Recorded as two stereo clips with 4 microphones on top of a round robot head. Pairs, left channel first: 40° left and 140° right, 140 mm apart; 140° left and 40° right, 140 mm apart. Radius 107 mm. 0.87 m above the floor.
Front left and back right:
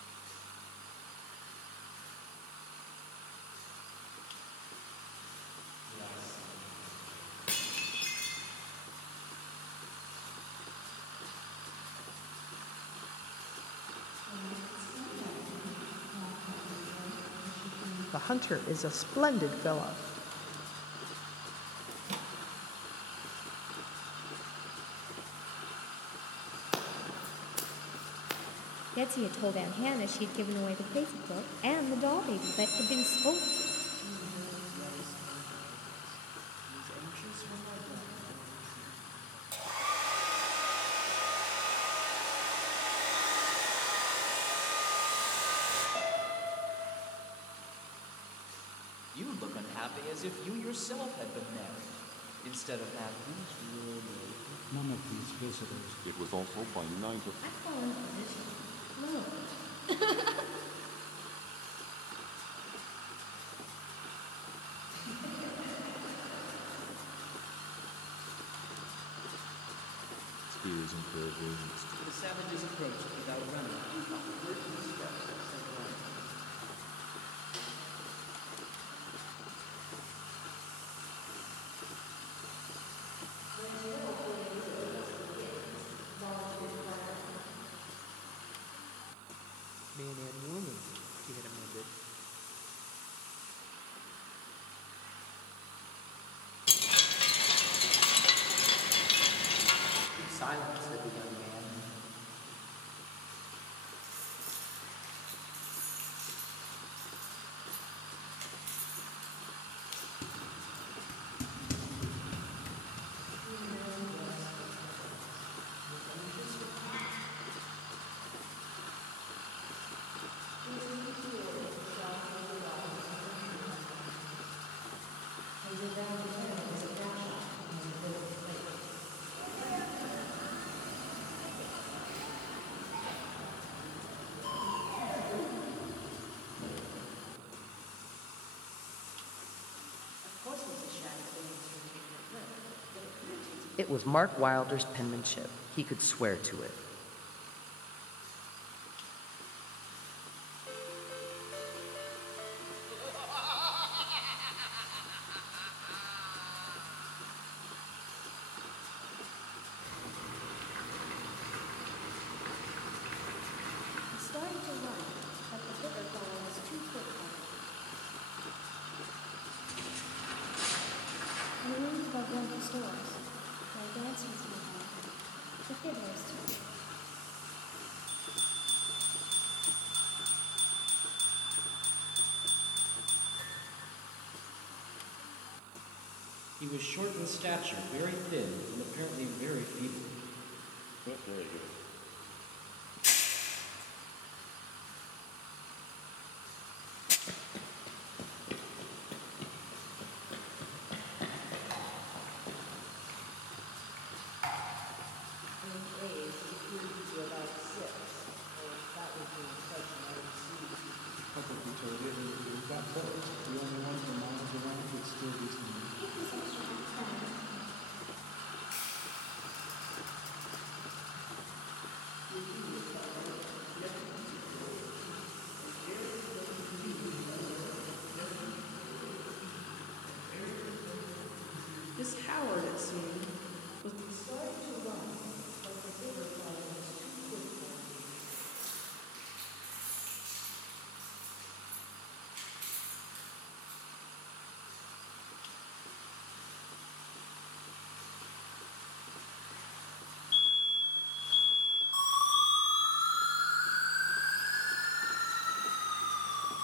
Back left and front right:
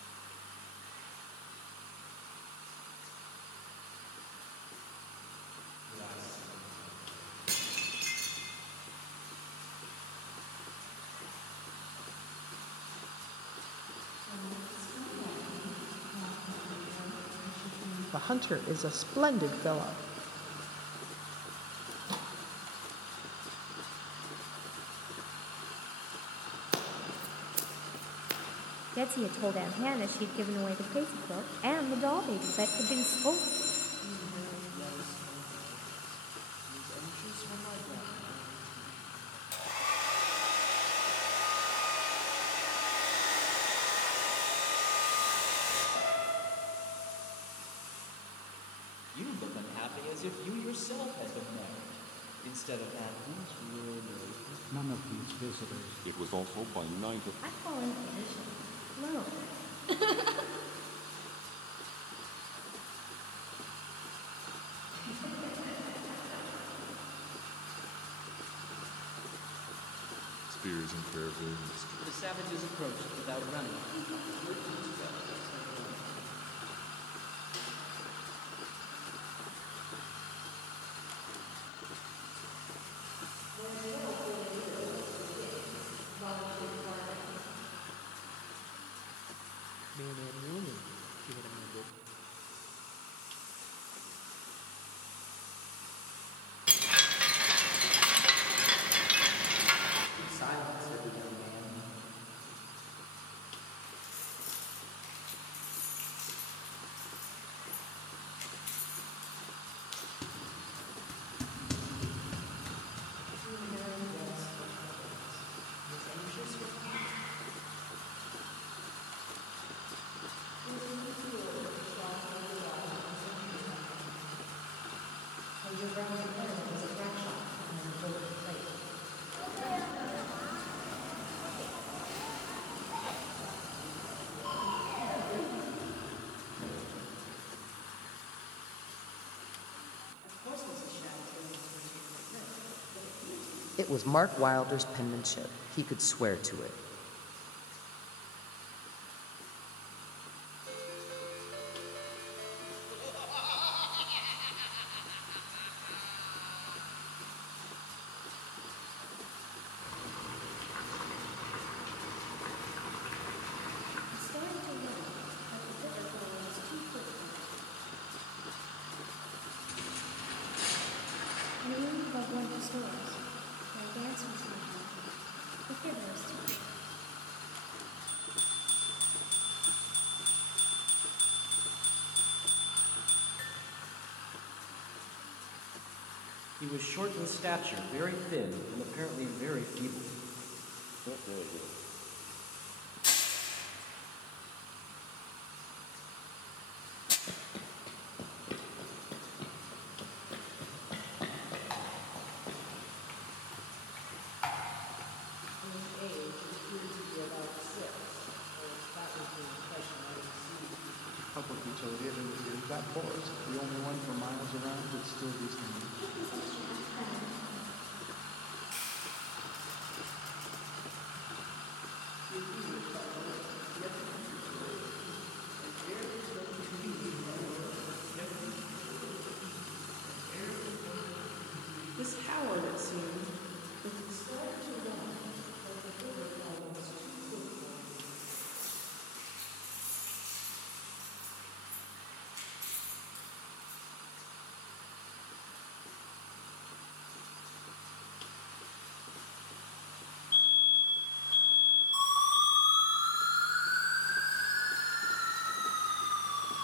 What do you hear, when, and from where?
5.9 s a man speaking: 5° left, 7.5 m
7.5 s dishes clattering: 40° right, 2 m
14.3 s a woman speaking: straight behind, 4 m
18.1 s a woman speaking: 10° right, 0.5 m
21.9 s a microwave: 100° right, 0.8 m
26.7 s scissors: 55° right, 0.7 m
29.0 s a woman speaking: 35° left, 0.7 m
32.4 s a bell: 135° left, 6.5 m
34.0 s a woman speaking: 165° right, 1.4 m
39.5 s a hair dryer: 160° left, 4.5 m
46.0 s a piano: 135° left, 3 m
49.1 s a man speaking: 130° left, 1.4 m
53.2 s a man speaking: 95° right, 0.9 m
54.7 s a man speaking: 35° left, 0.7 m
56.0 s a man speaking: 90° right, 0.5 m
57.4 s a woman speaking: 40° left, 1.7 m
59.9 s laughter: 90° right, 0.7 m
64.9 s a giggle: 15° left, 6.5 m
70.5 s a man speaking: 55° left, 0.5 m
72.0 s a man speaking: 55° left, 1.3 m
73.9 s a woman speaking: 125° left, 3 m
77.5 s a snare drum: 135° left, 3 m
83.5 s a woman speaking: 10° left, 3 m
89.9 s a man speaking: 130° left, 0.6 m
96.7 s a chime: 35° left, 0.8 m
100.2 s a man speaking: 130° left, 2.5 m
103.8 s keys jangling: straight behind, 3 m
109.9 s tape being pulled: 55° left, 1.7 m
113.4 s a woman speaking: 130° right, 3.5 m
116.8 s a cat meowing: 110° left, 4 m
120.7 s a woman speaking: straight behind, 4.5 m
125.6 s a woman speaking: 120° right, 4.5 m
129.3 s a sneeze: 130° right, 0.8 m
134.4 s crushing: 60° left, 4 m
140.2 s a woman speaking: 135° left, 3 m
143.8 s a woman speaking: 110° left, 0.5 m
150.7 s a ringtone: 40° right, 1.2 m
152.9 s laughter: 145° left, 1.3 m
159.8 s boiling: 150° right, 1.8 m
164.1 s a woman speaking: 55° right, 1.5 m
169.5 s tearing paper: 130° left, 6 m
171.6 s a woman speaking: 15° right, 1.4 m
176.5 s a clunk: 25° right, 0.5 m
178.1 s a bicycle bell: 145° right, 6 m
183.4 s cutlery clinking: 165° left, 2.5 m
186.6 s a man speaking: 115° right, 1.3 m
191.1 s a rattle: 80° left, 0.5 m
197.3 s footsteps: 100° left, 0.9 m; by 202.6 s 75° left, 3 m
201.7 s typing on a keyboard: 140° right, 3 m
205.6 s a woman speaking: 155° left, 1.4 m
211.2 s a man speaking: 125° right, 1.4 m
215.9 s a woman speaking: 90° left, 4 m
218.7 s frying: 55° left, 3.5 m
222.3 s a man speaking: 45° left, 2.0 m
226.6 s a man speaking: 50° left, 6 m
232.0 s a woman speaking: 5° left, 1.5 m
234.0 s a woman speaking: 40° right, 5 m
238.0 s keys jangling: 105° right, 6.5 m
250.3 s a fire alarm: 65° left, 3 m
251.9 s a siren: 10° right, 6 m; by 256.6 s 10° left, 11.5 m